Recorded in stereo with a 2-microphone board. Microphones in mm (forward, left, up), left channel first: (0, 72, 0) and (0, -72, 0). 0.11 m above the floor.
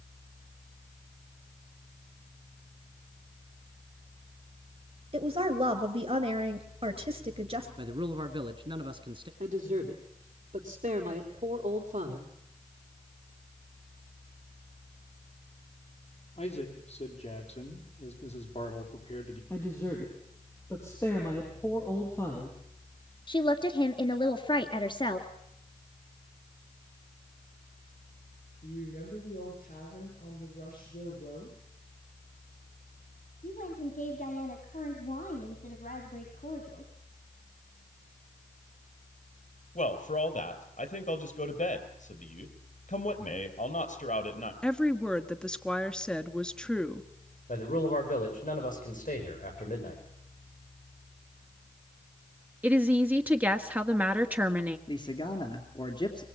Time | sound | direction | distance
5.1 | a woman speaking | 40° right (ahead or behind) | 1.8 m
7.8 | a man speaking | 35° right (ahead or behind) | 1.8 m
9.4 | a man speaking | 55° right (ahead or behind) | 3.5 m
16.4 | a man speaking | 45° left (ahead or behind) | 5.5 m
19.5 | a man speaking | 15° left (ahead or behind) | 4.5 m
23.3 | a woman speaking | 35° left (ahead or behind) | 1.7 m
28.6 | a woman speaking | 80° left | 9 m
33.4 | a woman speaking | 65° left (ahead or behind) | 3 m
39.8 | a man speaking | 60° left (ahead or behind) | 3.5 m
44.6 | a woman speaking | 5° left (ahead or behind) | 1.3 m
47.5 | a man speaking | 65° left (ahead or behind) | 7.5 m
52.6 | a woman speaking | 10° right (ahead or behind) | 1.4 m
54.9 | a man speaking | 35° left (ahead or behind) | 2.5 m